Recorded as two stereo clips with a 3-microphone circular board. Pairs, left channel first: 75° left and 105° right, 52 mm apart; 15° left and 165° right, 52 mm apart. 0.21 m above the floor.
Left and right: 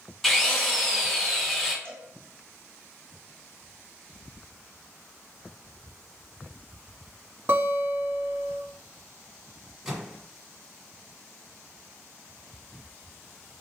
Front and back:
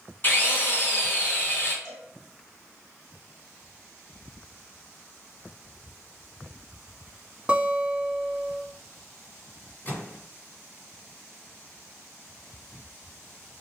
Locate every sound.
0.2 s a drill: 15° right, 2.5 m
1.9 s a cowbell: 90° right, 1.9 m
7.5 s a guitar: 100° right, 1.1 m
9.8 s a microwave: 25° right, 1.7 m